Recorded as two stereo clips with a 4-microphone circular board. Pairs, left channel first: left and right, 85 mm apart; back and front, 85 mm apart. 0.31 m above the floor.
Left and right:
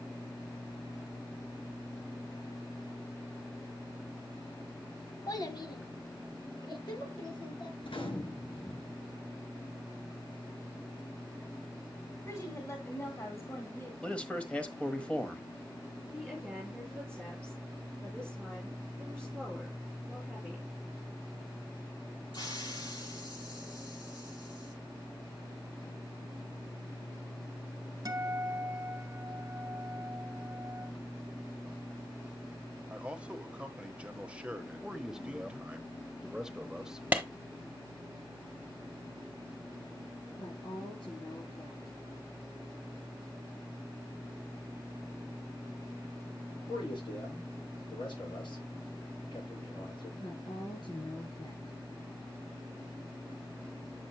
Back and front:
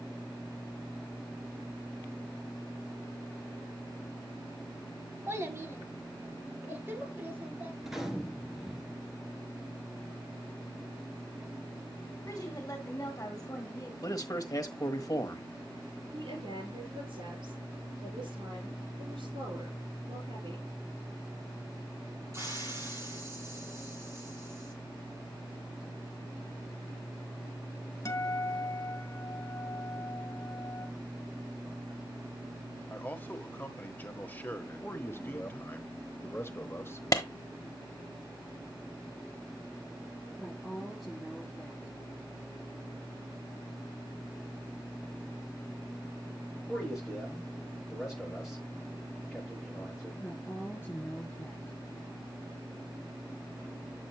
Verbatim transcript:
Hola, mira. Estamos presentando. Reggie had let the milk I was going to use. Let us first ask for reform. Again, her footsteps, but this time they were slower, more heavy. I also accompanied General Sheridan for his meantime, the rest of us. But all to no effect. For you, Square, the rest of us, kept the answer. But all to no effect.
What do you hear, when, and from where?
5.3 s a child speaking: 55° left, 1.3 m; by 7.7 s 65° left, 3 m
7.8 s a gunshot: 85° left, 1.8 m
12.2 s a woman speaking: 130° left, 2.5 m
14.0 s a man speaking: 160° left, 1.3 m
16.1 s a woman speaking: 10° left, 4 m
22.3 s a hiss: 60° left, 7.5 m
28.1 s a guitar: 130° right, 1.1 m
32.9 s a man speaking: 150° right, 1.1 m
34.8 s a man speaking: 165° right, 0.9 m
37.1 s a clap: 150° right, 1.0 m
40.4 s a woman speaking: 90° left, 4.5 m
46.7 s a man speaking: 90° left, 6.5 m
50.2 s a woman speaking: 115° left, 4 m